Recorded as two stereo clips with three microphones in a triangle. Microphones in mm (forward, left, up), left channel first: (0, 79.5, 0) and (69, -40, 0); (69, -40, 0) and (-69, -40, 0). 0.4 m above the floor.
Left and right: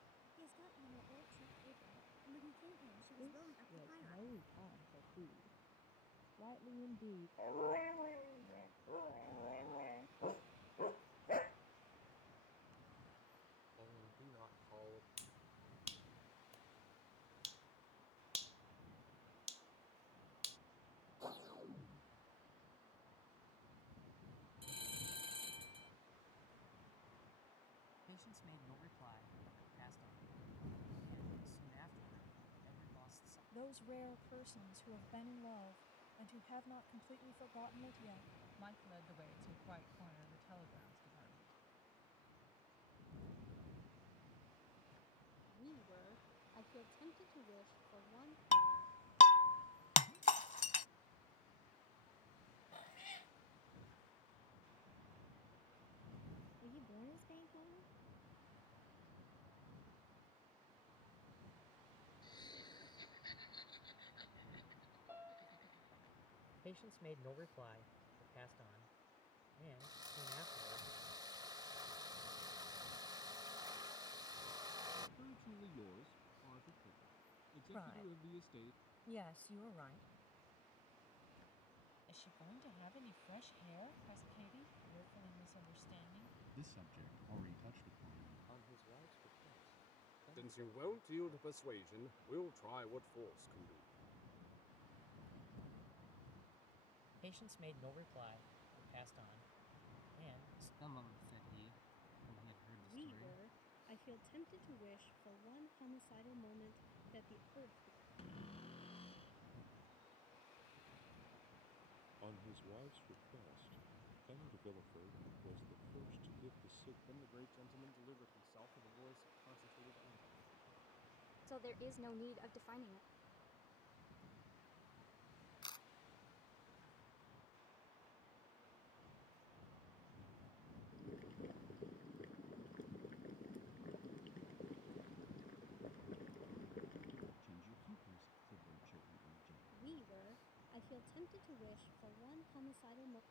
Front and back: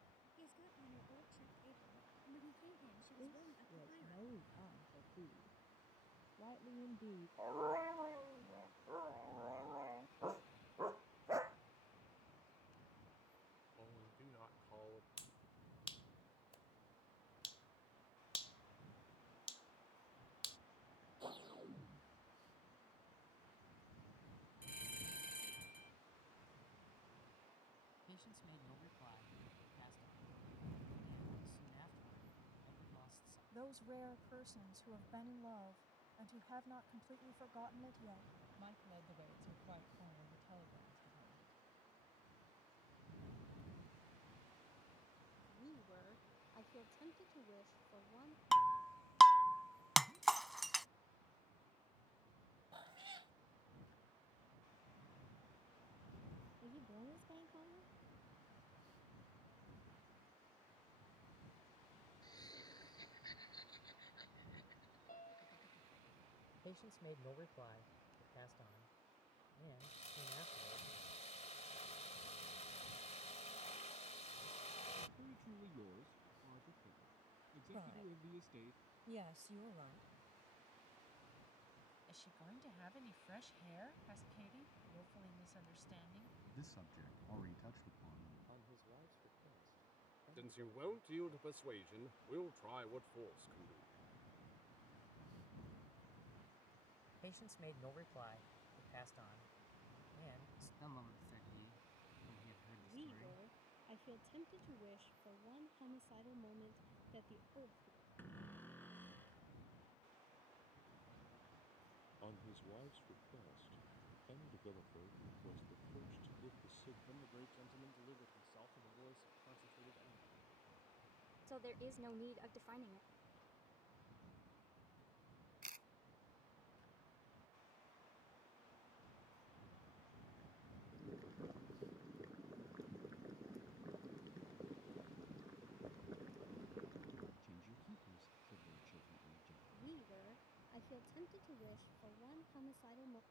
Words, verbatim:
He has gotten on her old cheap apron, and when he came in, she was rolling up the fire. No, on her food. Slightly indeed. Only do not call it. Patience made no reply, passed on. Soon afterward, Edward lost sight. Those rare persons who have been in love and who have not completely forgotten it yet. Mike led the way to a quiet corner of the telegrams department. We were. I feel tempted to wish for one. Are you doing this thing for me? Patience made no reply, but passed on, and soon afterward. Very truly yours, Arthur Cooper, executive right. of the estate. Yes, you were right. Is she going to have any fresh hair? Asked Katie, willfully misunderstanding. This subject, already touched upon on his wife's request. Since you won't yield to persuasion, we'll try what force can do. Patience made no reply, but passed on, and... Someone, said he, when he had heard the story. We were. I feel tempted to wish for one homicidal moment that the earth... On his wife's request, Henry de Villefort was the first to give the signal. Then the great gentleman delivered himself in a voice of concentrated anger. So there is no need of defining it. Tempted to wish for one homicidal mo-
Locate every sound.
0.4 s a woman speaking: 15° left
3.2 s a woman speaking: 60° left
7.4 s a dog barking: 115° left
13.8 s a man speaking: 65° right
15.2 s a finger snap: 40° right
21.2 s a whoosh: 125° right
24.6 s a bell: 10° right
28.1 s a man speaking: 55° left
33.5 s a woman speaking: 120° left
38.6 s a woman speaking: 150° right
45.5 s a woman speaking: 65° left
48.5 s breaking glass: 90° left
52.7 s a cat meowing: 130° left
56.6 s a woman speaking: 125° left
62.2 s laughter: 60° left
65.1 s a piano: 15° left
66.6 s a man speaking: 45° left
69.8 s sawing: 10° right
75.2 s a man speaking: 165° left
77.7 s a woman speaking: 165° right
82.1 s a woman speaking: 90° left
86.5 s a man speaking: 65° right
88.5 s a man speaking: 160° left
90.4 s a man speaking: 120° left
97.2 s a man speaking: 65° right
100.8 s a man speaking: 65° left
102.8 s a woman speaking: 135° left
108.2 s a cupboard door: 75° left
112.2 s a man speaking: 35° right
117.1 s a man speaking: 55° left
121.5 s a woman speaking: 150° left
125.6 s a camera shutter: 175° left
130.9 s boiling: 115° left
137.4 s a man speaking: 90° left
139.7 s a woman speaking: 60° left